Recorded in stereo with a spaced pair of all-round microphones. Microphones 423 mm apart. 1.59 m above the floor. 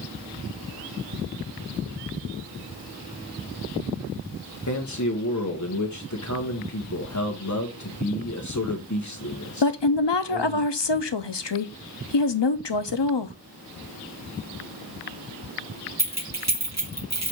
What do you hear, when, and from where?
4.7 s a man speaking: 40° left (ahead or behind), 1.1 m
9.6 s a woman speaking: 75° left (ahead or behind), 0.7 m
16.0 s keys jangling: 35° right (ahead or behind), 1.6 m